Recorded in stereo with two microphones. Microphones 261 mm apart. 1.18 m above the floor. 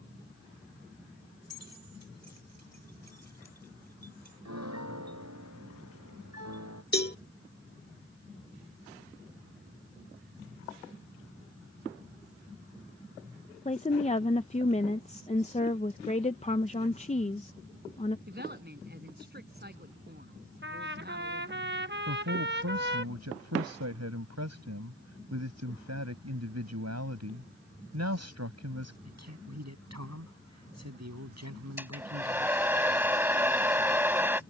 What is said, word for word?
Place in the oven a few minutes and serve with grated Parmesan cheese on a development as in strict cyclic form. Her whole person, which at first sight had impressed him with its emphatic individuality, now struck him as... You can't read it, Tom, said the old gentleman, breaking down.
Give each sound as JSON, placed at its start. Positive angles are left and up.
{"t": 1.5, "sound": "keys jangling", "side_deg": -80}
{"t": 4.5, "sound": "a piano", "side_deg": -80}
{"t": 6.9, "sound": "a cowbell", "side_deg": 40}
{"t": 13.7, "sound": "a woman speaking", "side_deg": 25}
{"t": 18.3, "sound": "a woman speaking", "side_deg": -40}
{"t": 20.6, "sound": "a trumpet", "side_deg": -45}
{"t": 22.1, "sound": "a man speaking", "side_deg": -75}
{"t": 29.1, "sound": "a man speaking", "side_deg": -85}
{"t": 31.8, "sound": "a hair dryer", "side_deg": -5}